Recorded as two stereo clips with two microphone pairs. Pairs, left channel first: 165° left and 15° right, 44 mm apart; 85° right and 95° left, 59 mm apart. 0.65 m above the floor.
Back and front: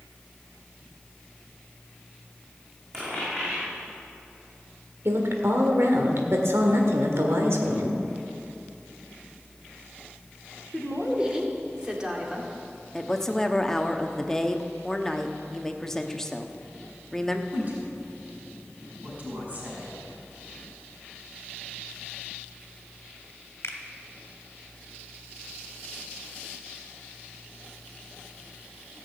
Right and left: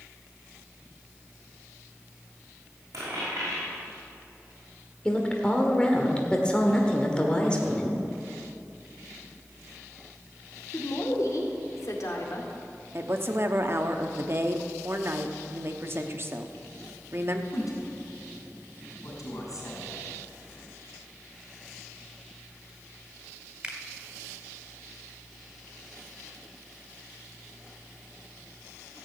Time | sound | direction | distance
2.9 | a dropped coin | 60° left | 5.5 m
5.0 | a woman speaking | 10° right | 1.5 m
10.7 | a woman speaking | 85° right | 2 m
12.9 | a woman speaking | 95° left | 0.9 m
17.5 | a woman speaking | 70° right | 5.5 m
23.6 | a finger snap | 170° left | 1.7 m